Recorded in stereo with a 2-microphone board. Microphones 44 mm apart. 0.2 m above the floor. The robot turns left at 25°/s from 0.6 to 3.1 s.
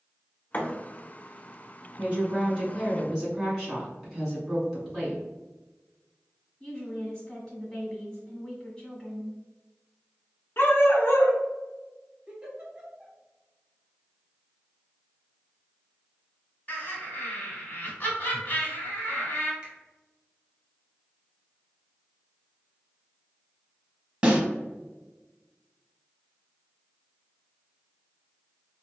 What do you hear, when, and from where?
0.5 s a thud: 40° left (ahead or behind), 0.8 m
2.0 s a woman speaking: 30° right (ahead or behind), 1.9 m; by 5.2 s 10° right (ahead or behind), 1.9 m
6.6 s a woman speaking: 20° left (ahead or behind), 1.5 m
10.6 s a dog barking: 50° left (ahead or behind), 0.8 m
12.3 s a giggle: 20° right (ahead or behind), 1.4 m
16.7 s laughter: 30° left (ahead or behind), 1.5 m
19.6 s a finger snap: 20° right (ahead or behind), 1.6 m
24.2 s a snare drum: 20° right (ahead or behind), 1.0 m